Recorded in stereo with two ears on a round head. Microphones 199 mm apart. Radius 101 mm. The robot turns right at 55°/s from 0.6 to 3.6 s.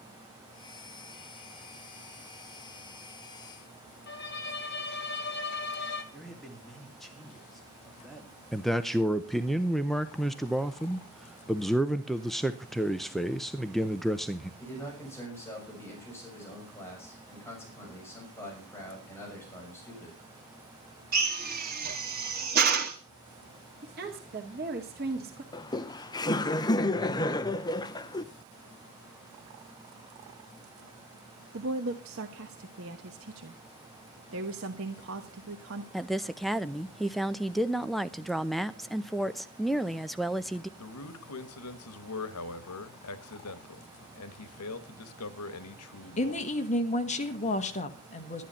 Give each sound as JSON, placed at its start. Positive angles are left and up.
{"t": 4.1, "sound": "a violin", "side_deg": 50, "distance_m": 1.9}
{"t": 6.1, "sound": "a man speaking", "side_deg": 0, "distance_m": 2.5}
{"t": 8.5, "sound": "a man speaking", "side_deg": 0, "distance_m": 0.6}
{"t": 14.6, "sound": "a man speaking", "side_deg": 10, "distance_m": 6.0}
{"t": 21.1, "sound": "a drill", "side_deg": -40, "distance_m": 1.8}
{"t": 23.8, "sound": "a woman speaking", "side_deg": -45, "distance_m": 1.6}
{"t": 25.5, "sound": "laughter", "side_deg": 20, "distance_m": 0.6}
{"t": 31.5, "sound": "a woman speaking", "side_deg": -65, "distance_m": 1.1}
{"t": 35.9, "sound": "a woman speaking", "side_deg": 0, "distance_m": 0.6}
{"t": 40.8, "sound": "a man speaking", "side_deg": 75, "distance_m": 1.2}
{"t": 46.2, "sound": "a woman speaking", "side_deg": 35, "distance_m": 1.5}